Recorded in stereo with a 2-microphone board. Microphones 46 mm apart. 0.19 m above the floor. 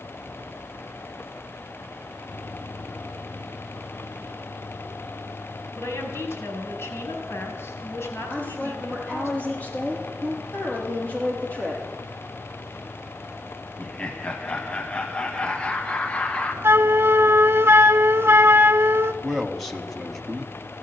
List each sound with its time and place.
5.8 s a woman speaking: 65° left (ahead or behind), 4 m
8.3 s a woman speaking: 35° left (ahead or behind), 6 m
13.8 s laughter: 25° left (ahead or behind), 1.3 m
16.6 s a flute: 55° right (ahead or behind), 0.6 m
19.2 s a man speaking: centre (ahead or behind), 1.5 m